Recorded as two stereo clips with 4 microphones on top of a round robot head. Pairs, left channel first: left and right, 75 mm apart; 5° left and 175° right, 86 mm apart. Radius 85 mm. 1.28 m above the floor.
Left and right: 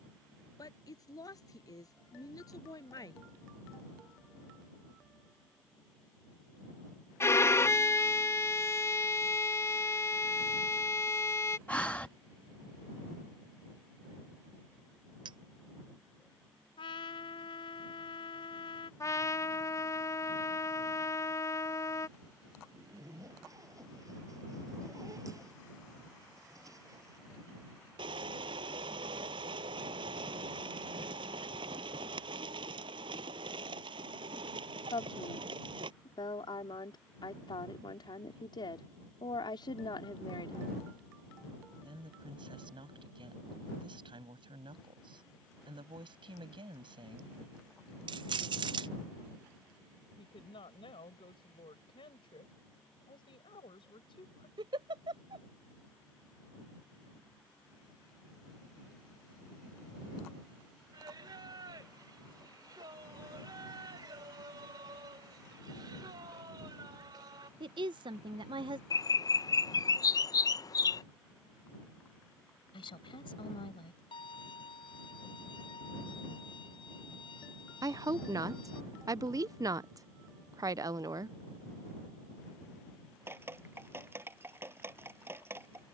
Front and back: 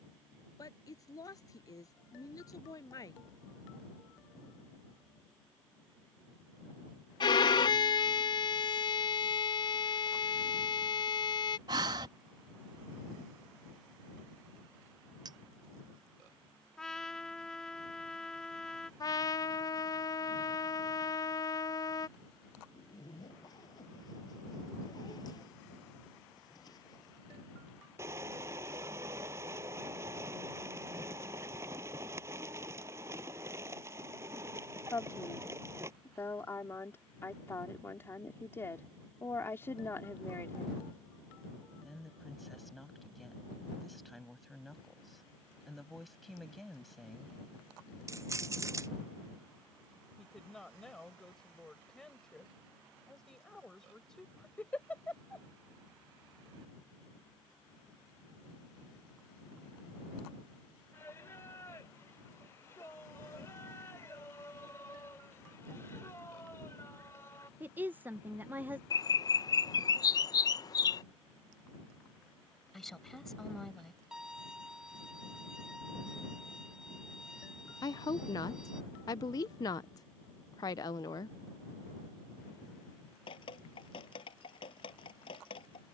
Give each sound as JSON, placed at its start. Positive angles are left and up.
{"t": 0.6, "sound": "a woman speaking", "azimuth_deg": 55}
{"t": 7.2, "sound": "a violin", "azimuth_deg": 40}
{"t": 11.7, "sound": "breathing", "azimuth_deg": 165}
{"t": 15.2, "sound": "a clink", "azimuth_deg": -120}
{"t": 16.8, "sound": "a trumpet", "azimuth_deg": 90}
{"t": 19.0, "sound": "a trumpet", "azimuth_deg": 45}
{"t": 22.7, "sound": "a zipper", "azimuth_deg": -50}
{"t": 28.0, "sound": "crushing", "azimuth_deg": -110}
{"t": 34.9, "sound": "a woman speaking", "azimuth_deg": 70}
{"t": 41.8, "sound": "a woman speaking", "azimuth_deg": -85}
{"t": 48.1, "sound": "keys jangling", "azimuth_deg": -115}
{"t": 50.2, "sound": "a woman speaking", "azimuth_deg": 90}
{"t": 54.6, "sound": "a giggle", "azimuth_deg": -75}
{"t": 60.9, "sound": "singing", "azimuth_deg": -65}
{"t": 67.6, "sound": "a woman speaking", "azimuth_deg": -105}
{"t": 68.9, "sound": "a bird", "azimuth_deg": 50}
{"t": 72.7, "sound": "a woman speaking", "azimuth_deg": 90}
{"t": 74.1, "sound": "a violin", "azimuth_deg": 100}
{"t": 77.8, "sound": "a woman speaking", "azimuth_deg": -45}
{"t": 83.3, "sound": "dripping", "azimuth_deg": -30}